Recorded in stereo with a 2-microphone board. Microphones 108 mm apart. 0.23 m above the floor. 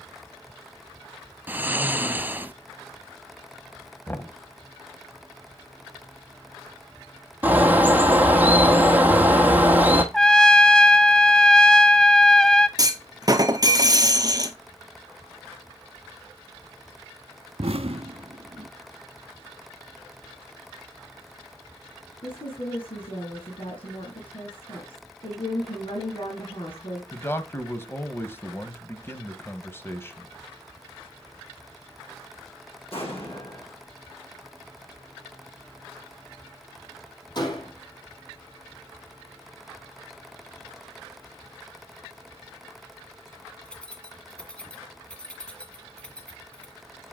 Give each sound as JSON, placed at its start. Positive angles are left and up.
{"t": 1.5, "sound": "snoring", "side_deg": -20, "distance_m": 0.8}
{"t": 4.1, "sound": "knocking", "side_deg": 20, "distance_m": 0.7}
{"t": 7.4, "sound": "a bird", "side_deg": -15, "distance_m": 1.6}
{"t": 10.1, "sound": "a trumpet", "side_deg": 5, "distance_m": 0.6}
{"t": 12.8, "sound": "a clunk", "side_deg": -35, "distance_m": 1.0}
{"t": 17.6, "sound": "an explosion", "side_deg": -65, "distance_m": 0.6}
{"t": 22.2, "sound": "a woman speaking", "side_deg": 55, "distance_m": 2.5}
{"t": 27.1, "sound": "a man speaking", "side_deg": 20, "distance_m": 1.1}
{"t": 32.9, "sound": "an explosion", "side_deg": 60, "distance_m": 6.0}
{"t": 37.4, "sound": "a door slam", "side_deg": 45, "distance_m": 5.5}
{"t": 43.6, "sound": "keys jangling", "side_deg": 10, "distance_m": 1.7}